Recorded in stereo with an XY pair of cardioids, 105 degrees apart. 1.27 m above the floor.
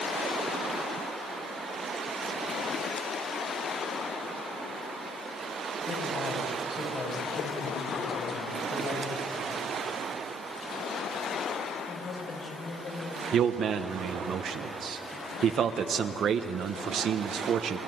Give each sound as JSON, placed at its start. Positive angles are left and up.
{"t": 5.9, "sound": "a man speaking", "azimuth_deg": 55, "distance_m": 7.0}
{"t": 11.9, "sound": "a woman speaking", "azimuth_deg": 45, "distance_m": 6.0}
{"t": 13.3, "sound": "a man speaking", "azimuth_deg": -60, "distance_m": 1.0}